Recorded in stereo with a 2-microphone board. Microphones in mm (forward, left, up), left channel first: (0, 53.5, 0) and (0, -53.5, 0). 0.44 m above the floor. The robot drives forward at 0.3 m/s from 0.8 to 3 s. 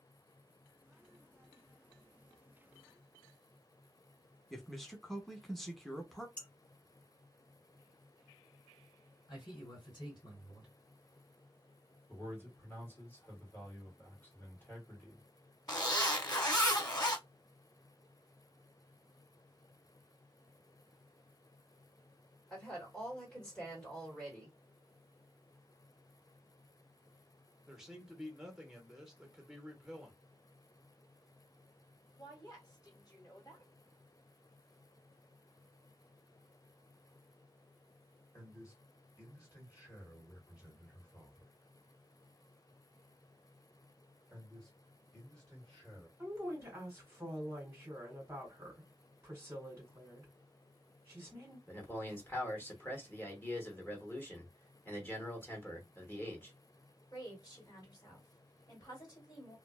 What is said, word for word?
If Mister Copley can secure a partner. I fear you were fatigued, my lord. The words it pronounces have the value of acts of integrity. I've had all I can stand already. There seemed to be nothing in this that could be repellent. Why, yes, didn't you know that? And this indistinct shadow represented her father. And this indistinct shadow... I'm going to ask Fräulein Huron about her, Priscilla declared. She's made... But Napoleon's power suppressed the ideas of the revolution and the general temper of the age. Brave, she found herself, and positively more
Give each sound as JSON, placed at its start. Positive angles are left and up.
{"t": 4.5, "sound": "a man speaking", "side_deg": 0, "distance_m": 0.8}
{"t": 6.4, "sound": "dishes clattering", "side_deg": 10, "distance_m": 1.2}
{"t": 9.3, "sound": "a man speaking", "side_deg": 45, "distance_m": 1.9}
{"t": 12.1, "sound": "a man speaking", "side_deg": 20, "distance_m": 1.4}
{"t": 15.7, "sound": "a zipper", "side_deg": 40, "distance_m": 0.6}
{"t": 22.5, "sound": "a woman speaking", "side_deg": 5, "distance_m": 1.7}
{"t": 27.7, "sound": "a man speaking", "side_deg": -5, "distance_m": 0.9}
{"t": 32.2, "sound": "a woman speaking", "side_deg": 40, "distance_m": 1.3}
{"t": 38.3, "sound": "a man speaking", "side_deg": 30, "distance_m": 1.7}
{"t": 44.3, "sound": "a man speaking", "side_deg": 5, "distance_m": 1.7}
{"t": 46.2, "sound": "a woman speaking", "side_deg": -20, "distance_m": 1.7}
{"t": 51.7, "sound": "a man speaking", "side_deg": 20, "distance_m": 1.0}
{"t": 57.1, "sound": "a woman speaking", "side_deg": 40, "distance_m": 1.8}